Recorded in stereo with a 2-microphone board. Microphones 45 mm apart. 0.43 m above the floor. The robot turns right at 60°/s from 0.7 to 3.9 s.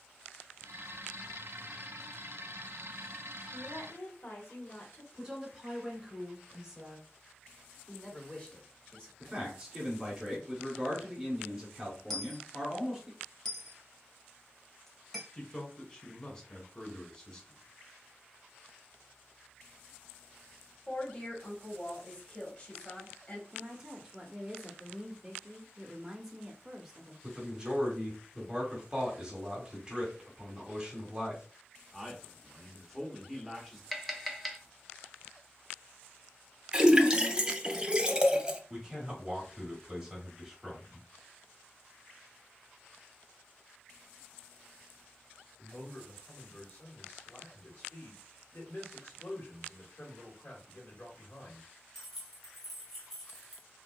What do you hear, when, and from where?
3.5 s a woman speaking: 45° left (ahead or behind), 1.1 m; by 5.0 s 55° left (ahead or behind), 1.1 m
5.1 s a woman speaking: 15° right (ahead or behind), 1.4 m
7.9 s a man speaking: 25° left (ahead or behind), 1.3 m
9.2 s a man speaking: 10° right (ahead or behind), 1.6 m
12.1 s a dropped coin: 10° left (ahead or behind), 0.7 m
15.3 s a man speaking: 20° left (ahead or behind), 1.1 m
20.9 s a woman speaking: 25° left (ahead or behind), 1.4 m
23.5 s a woman speaking: 10° right (ahead or behind), 0.7 m
27.2 s a man speaking: 20° right (ahead or behind), 1.2 m
31.9 s a man speaking: 5° left (ahead or behind), 1.0 m
33.9 s tapping: 5° left (ahead or behind), 0.5 m
36.7 s a splash: 20° right (ahead or behind), 0.6 m
38.7 s a man speaking: 10° right (ahead or behind), 1.4 m
45.6 s a man speaking: 55° left (ahead or behind), 1.7 m
52.0 s keys jangling: 5° left (ahead or behind), 1.2 m